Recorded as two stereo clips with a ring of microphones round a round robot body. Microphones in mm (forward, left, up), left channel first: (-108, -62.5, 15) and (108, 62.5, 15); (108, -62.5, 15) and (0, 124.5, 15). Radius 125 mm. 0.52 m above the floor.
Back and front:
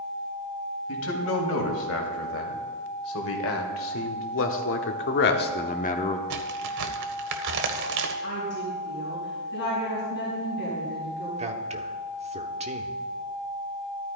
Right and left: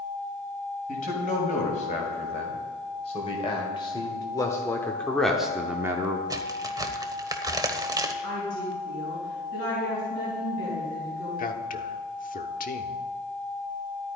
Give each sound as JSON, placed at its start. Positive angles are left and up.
{"t": 0.9, "sound": "a man speaking", "azimuth_deg": -120, "distance_m": 3.5}
{"t": 6.3, "sound": "a crack", "azimuth_deg": 45, "distance_m": 1.4}
{"t": 8.2, "sound": "a woman speaking", "azimuth_deg": -105, "distance_m": 4.5}
{"t": 11.4, "sound": "a man speaking", "azimuth_deg": -25, "distance_m": 1.2}